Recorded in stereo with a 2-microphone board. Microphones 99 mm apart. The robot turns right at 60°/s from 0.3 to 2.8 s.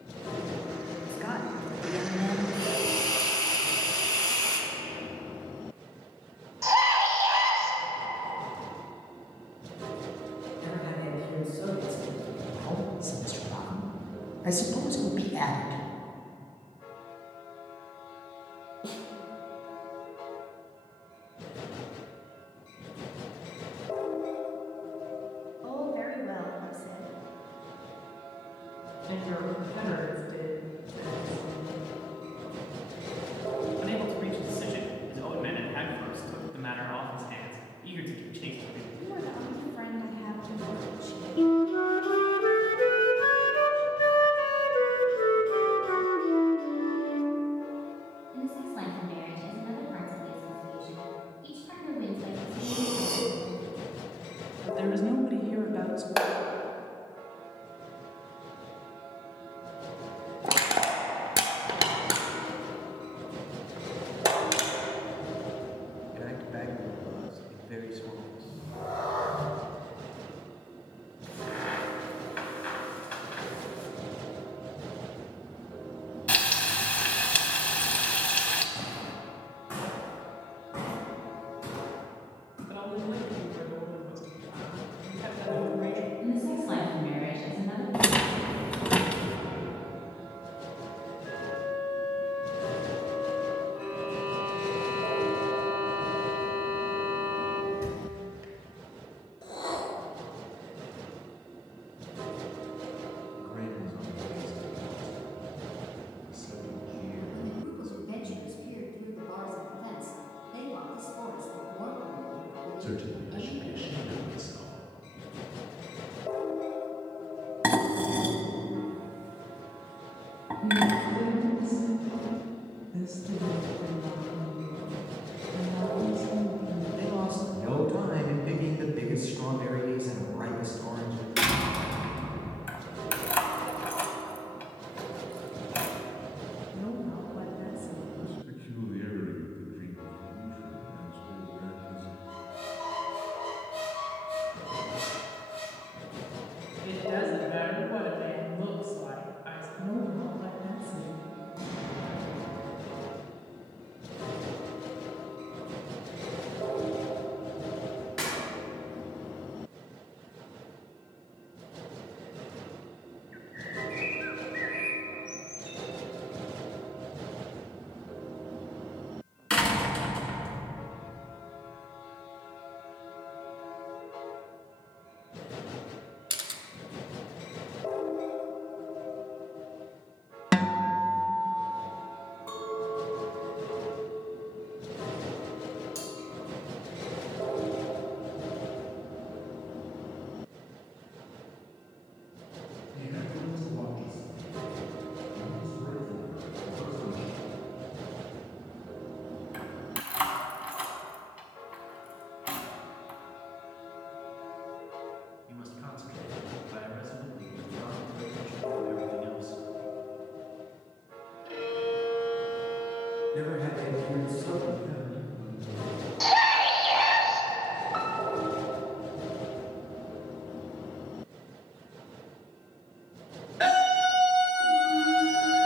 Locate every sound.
1.1 s a woman speaking: 15° left (ahead or behind), 1.0 m; by 2.4 s 15° right (ahead or behind), 1.0 m
2.5 s a hiss: 50° left (ahead or behind), 1.0 m; by 4.6 s 40° left (ahead or behind), 1.0 m
6.6 s a scream: 30° right (ahead or behind), 1.2 m
10.6 s a man speaking: 50° left (ahead or behind), 3 m
12.5 s a man speaking: 25° left (ahead or behind), 1.3 m
18.8 s a snare drum: 50° left (ahead or behind), 1.5 m
25.6 s a woman speaking: 40° left (ahead or behind), 1.4 m
29.1 s a woman speaking: 45° left (ahead or behind), 2 m
33.8 s a man speaking: 15° left (ahead or behind), 1.6 m
38.9 s a woman speaking: 35° left (ahead or behind), 1.4 m
41.4 s a flute: 60° left (ahead or behind), 0.6 m
48.3 s a woman speaking: 20° left (ahead or behind), 1.5 m
52.6 s breathing: 10° left (ahead or behind), 1.1 m
54.6 s a woman speaking: 5° right (ahead or behind), 1.2 m
56.2 s a clap: centre (ahead or behind), 0.8 m
60.4 s crushing: 40° right (ahead or behind), 0.9 m
66.1 s a man speaking: 5° right (ahead or behind), 1.0 m
68.4 s a cat meowing: 45° left (ahead or behind), 2.5 m
71.2 s a crack: 15° left (ahead or behind), 1.2 m
76.3 s frying: 15° left (ahead or behind), 0.5 m
78.8 s footsteps: centre (ahead or behind), 3 m; by 82.6 s 40° left (ahead or behind), 8 m
82.7 s a woman speaking: 30° right (ahead or behind), 1.4 m
86.2 s a woman speaking: 20° left (ahead or behind), 2.5 m
87.9 s a rattle: 10° left (ahead or behind), 0.6 m
91.2 s a flute: 5° left (ahead or behind), 1.3 m
93.8 s a violin: 20° right (ahead or behind), 0.9 m
97.7 s a squeak: 20° right (ahead or behind), 1.7 m
99.4 s a whoosh: 50° left (ahead or behind), 0.7 m
103.3 s a man speaking: 5° right (ahead or behind), 2 m
107.3 s a woman speaking: 55° left (ahead or behind), 2.5 m
112.8 s a man speaking: 10° right (ahead or behind), 3 m
117.6 s dishes clattering: 20° right (ahead or behind), 0.7 m
120.6 s a woman speaking: 60° left (ahead or behind), 2 m
122.9 s a woman speaking: 30° right (ahead or behind), 1.6 m
127.0 s a man speaking: 15° right (ahead or behind), 1.5 m
131.4 s a door slam: centre (ahead or behind), 1.8 m
132.7 s keys jangling: 20° left (ahead or behind), 0.8 m
136.7 s a woman speaking: 35° left (ahead or behind), 1.8 m
138.2 s a man speaking: 20° left (ahead or behind), 1.0 m
142.3 s a squeak: 75° left (ahead or behind), 2 m
146.8 s a woman speaking: 25° left (ahead or behind), 1.2 m
149.8 s a woman speaking: 15° right (ahead or behind), 2.5 m
151.6 s an explosion: 40° left (ahead or behind), 1.8 m
158.2 s a clap: 5° left (ahead or behind), 3 m
163.3 s a bird: 10° right (ahead or behind), 1.1 m
169.5 s a door slam: 10° left (ahead or behind), 1.5 m
176.3 s a camera shutter: 55° right (ahead or behind), 0.6 m
180.5 s a guitar: 5° right (ahead or behind), 0.6 m
182.5 s a clink: 20° left (ahead or behind), 1.5 m
185.9 s cutlery clinking: 30° left (ahead or behind), 1.9 m
192.9 s a man speaking: 50° left (ahead or behind), 2 m
199.5 s keys jangling: 15° right (ahead or behind), 1.1 m
205.5 s a man speaking: 10° right (ahead or behind), 2 m
211.4 s a violin: 60° left (ahead or behind), 2 m
213.3 s a man speaking: 5° left (ahead or behind), 3 m
214.7 s a man speaking: 10° left (ahead or behind), 3 m
216.2 s a scream: centre (ahead or behind), 1.5 m
217.9 s a piano: centre (ahead or behind), 0.5 m
223.6 s a scream: 5° left (ahead or behind), 3 m